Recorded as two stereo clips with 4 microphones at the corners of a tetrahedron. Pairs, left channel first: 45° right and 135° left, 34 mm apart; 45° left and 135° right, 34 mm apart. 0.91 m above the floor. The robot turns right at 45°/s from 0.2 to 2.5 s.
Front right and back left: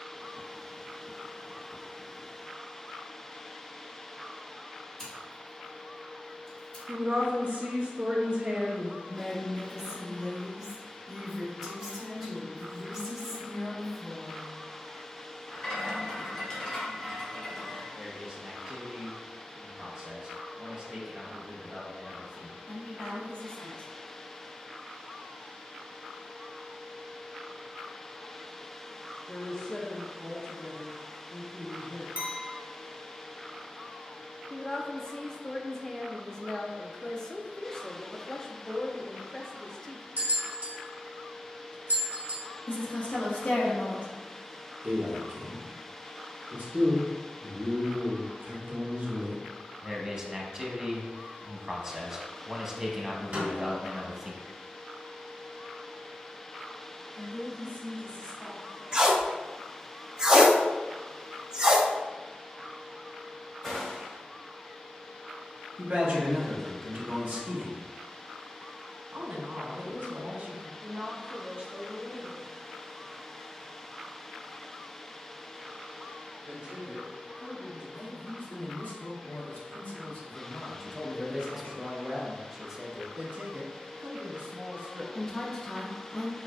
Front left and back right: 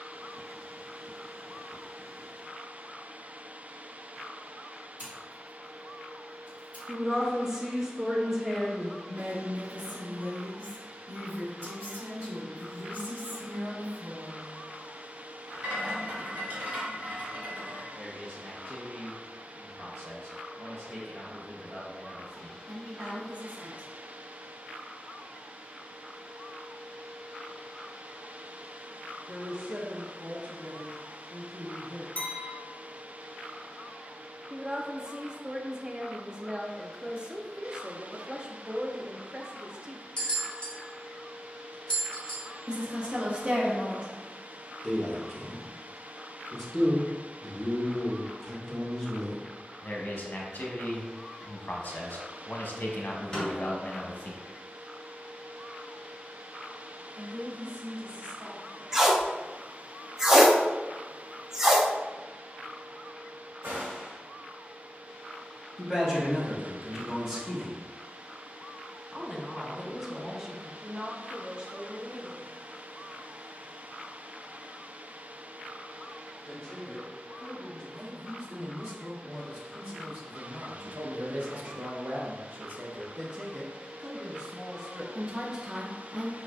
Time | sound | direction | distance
5.0 | scissors | 115° right | 1.5 m
6.9 | a woman speaking | 150° left | 0.8 m
9.1 | a woman speaking | 140° right | 1.2 m
15.5 | a rattle | 110° right | 1.1 m
17.9 | a man speaking | 160° right | 0.7 m
22.7 | a woman speaking | 95° right | 1.3 m
29.3 | a woman speaking | 105° right | 0.6 m
32.2 | a clink | 85° left | 0.7 m
34.5 | a woman speaking | 90° right | 0.5 m
40.2 | a bell | 115° left | 1.9 m
42.7 | a woman speaking | 75° right | 0.8 m
44.8 | a man speaking | 125° left | 1.0 m
49.8 | a man speaking | 60° left | 0.7 m
53.3 | a snare drum | 115° left | 1.2 m
57.2 | a woman speaking | 85° right | 1.5 m
58.9 | tape being pulled | 165° left | 0.5 m
63.6 | a gunshot | 130° right | 1.4 m
65.8 | a man speaking | 150° left | 1.1 m
69.1 | a woman speaking | 145° left | 0.7 m
70.8 | a woman speaking | 170° left | 1.0 m
76.5 | a man speaking | 100° left | 1.3 m
77.9 | a man speaking | 85° right | 1.4 m
80.8 | a man speaking | 145° right | 0.8 m
83.2 | a man speaking | 165° left | 0.6 m
85.2 | a woman speaking | 80° right | 0.6 m